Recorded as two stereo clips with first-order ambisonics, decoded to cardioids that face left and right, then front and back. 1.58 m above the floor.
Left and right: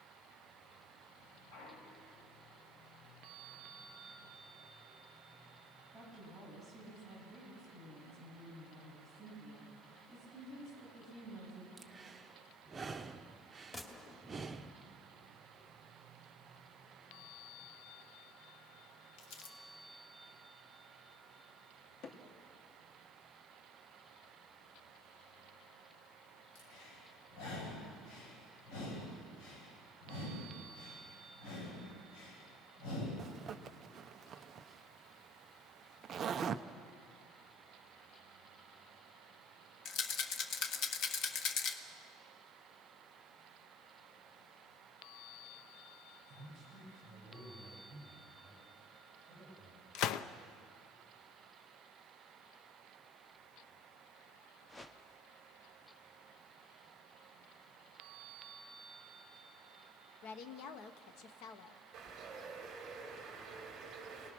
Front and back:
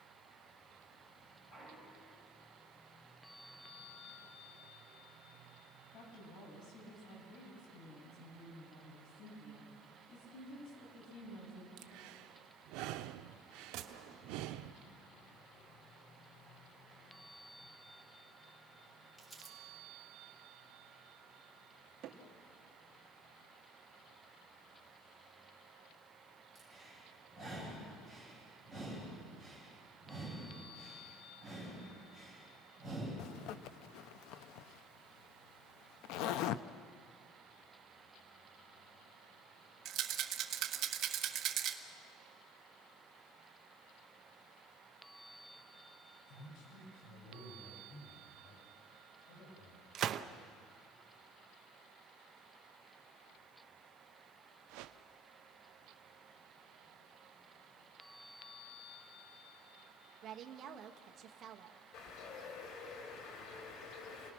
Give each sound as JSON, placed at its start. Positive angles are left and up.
{"t": 1.5, "sound": "a clunk", "azimuth_deg": 70, "distance_m": 5.0}
{"t": 5.9, "sound": "a woman speaking", "azimuth_deg": 15, "distance_m": 9.5}
{"t": 11.8, "sound": "breathing", "azimuth_deg": -165, "distance_m": 0.7}
{"t": 13.7, "sound": "a gunshot", "azimuth_deg": 165, "distance_m": 1.8}
{"t": 19.2, "sound": "crumpling", "azimuth_deg": 85, "distance_m": 2.5}
{"t": 22.0, "sound": "hammering", "azimuth_deg": 130, "distance_m": 2.5}
{"t": 26.6, "sound": "breathing", "azimuth_deg": 75, "distance_m": 10.0}
{"t": 33.2, "sound": "a zipper", "azimuth_deg": -25, "distance_m": 0.6}
{"t": 39.9, "sound": "a rattle", "azimuth_deg": 135, "distance_m": 1.4}
{"t": 46.3, "sound": "a man speaking", "azimuth_deg": -20, "distance_m": 6.5}
{"t": 50.0, "sound": "a gunshot", "azimuth_deg": 125, "distance_m": 0.7}
{"t": 54.7, "sound": "a whoosh", "azimuth_deg": 170, "distance_m": 0.7}
{"t": 60.2, "sound": "a woman speaking", "azimuth_deg": 125, "distance_m": 1.1}
{"t": 61.9, "sound": "a bird", "azimuth_deg": -30, "distance_m": 3.5}